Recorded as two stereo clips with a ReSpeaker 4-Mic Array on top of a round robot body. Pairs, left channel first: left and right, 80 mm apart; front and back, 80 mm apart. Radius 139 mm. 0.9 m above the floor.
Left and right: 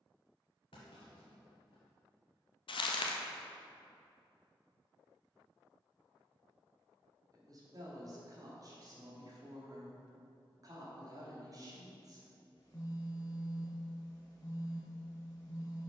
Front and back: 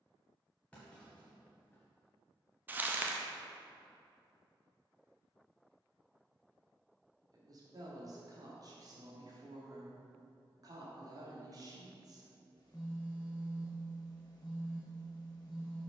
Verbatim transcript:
As Belle was caught, she saw before her a cot without any sheets.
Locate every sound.
0.7 s a clunk: 75° left, 1.0 m
2.7 s crumpling: 110° left, 0.6 m
7.3 s a woman speaking: 135° right, 1.9 m
12.6 s a phone buzzing: 40° left, 0.9 m